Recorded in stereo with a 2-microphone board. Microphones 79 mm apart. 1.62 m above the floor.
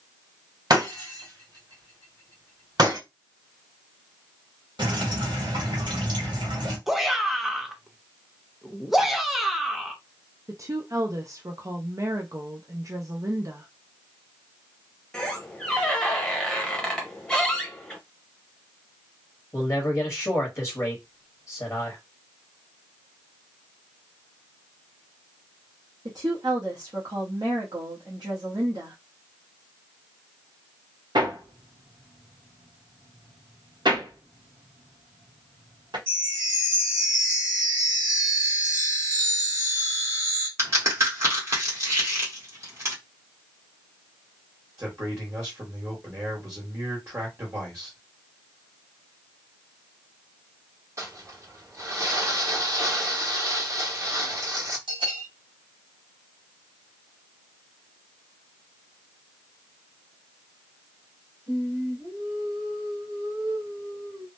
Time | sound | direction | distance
0.7 | breaking glass | 55° right (ahead or behind) | 2 m
4.8 | dripping | 65° right (ahead or behind) | 1.7 m
6.9 | a shout | centre (ahead or behind) | 0.8 m
10.5 | a woman speaking | 40° right (ahead or behind) | 0.5 m
15.1 | a squeak | 10° left (ahead or behind) | 0.9 m
19.5 | a man speaking | 35° left (ahead or behind) | 1.0 m
26.1 | a woman speaking | 60° right (ahead or behind) | 0.9 m
31.1 | hammering | 70° right (ahead or behind) | 1.1 m
36.1 | a chime | 30° right (ahead or behind) | 2.0 m
40.6 | a crack | 35° right (ahead or behind) | 1.6 m
44.8 | a man speaking | 40° right (ahead or behind) | 1.5 m
51.0 | crumpling | 40° right (ahead or behind) | 1.6 m
54.9 | a bell | 75° right (ahead or behind) | 1.6 m
61.5 | singing | 45° right (ahead or behind) | 1.8 m